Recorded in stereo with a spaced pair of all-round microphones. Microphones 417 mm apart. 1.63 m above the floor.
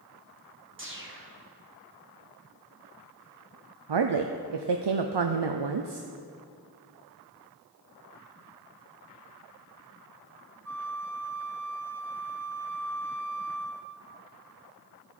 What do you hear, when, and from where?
0.8 s a whoosh: 30° right (ahead or behind), 1.2 m
3.9 s a woman speaking: 80° right, 0.5 m
10.7 s a flute: 5° left (ahead or behind), 0.6 m